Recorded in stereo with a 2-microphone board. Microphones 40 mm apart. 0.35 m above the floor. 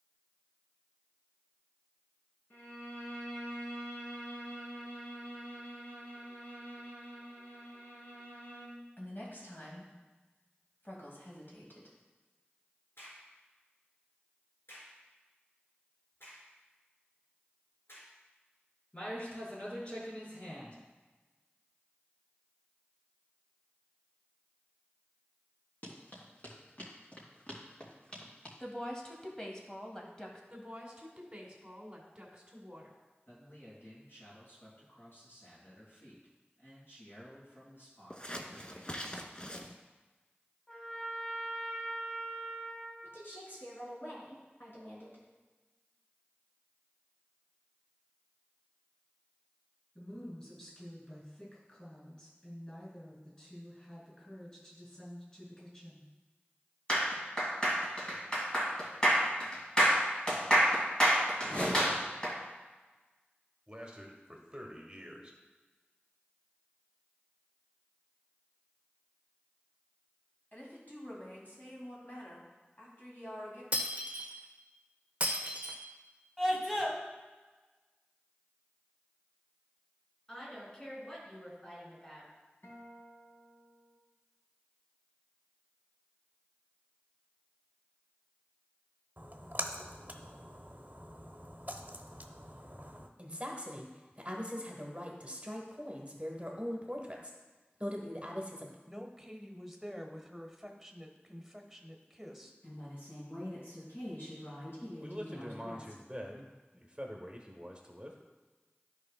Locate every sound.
2.5 s a violin: 50° left (ahead or behind), 3 m
9.0 s a woman speaking: 55° left (ahead or behind), 2.5 m
13.0 s a crack: 75° left (ahead or behind), 4.5 m
18.9 s a man speaking: 30° left (ahead or behind), 4 m
25.8 s running footsteps: 50° left (ahead or behind), 3 m; by 28.5 s 25° left (ahead or behind), 3.5 m
28.6 s a woman speaking: 15° left (ahead or behind), 1.6 m
30.5 s a woman speaking: 20° right (ahead or behind), 2.5 m
33.3 s a man speaking: 65° left (ahead or behind), 4.5 m
38.1 s scissors: 25° left (ahead or behind), 0.9 m
40.7 s a trumpet: 25° left (ahead or behind), 2 m
43.0 s a woman speaking: 65° left (ahead or behind), 3.5 m
50.0 s a woman speaking: 25° left (ahead or behind), 4.5 m
56.9 s a clap: 20° left (ahead or behind), 2.5 m
61.4 s a whoosh: 30° left (ahead or behind), 2 m
63.7 s a man speaking: 25° right (ahead or behind), 1.5 m
70.5 s a woman speaking: 50° left (ahead or behind), 3 m
73.7 s breaking glass: 30° right (ahead or behind), 1.5 m
76.4 s a scream: 15° left (ahead or behind), 2.5 m
80.3 s a woman speaking: 30° left (ahead or behind), 4 m
82.6 s a guitar: 60° left (ahead or behind), 3 m
89.2 s a splash: 45° right (ahead or behind), 0.7 m
93.2 s a woman speaking: 30° right (ahead or behind), 1.4 m
98.9 s a woman speaking: 5° right (ahead or behind), 1.2 m
102.6 s a woman speaking: 65° left (ahead or behind), 4 m
105.0 s a man speaking: 25° right (ahead or behind), 1.2 m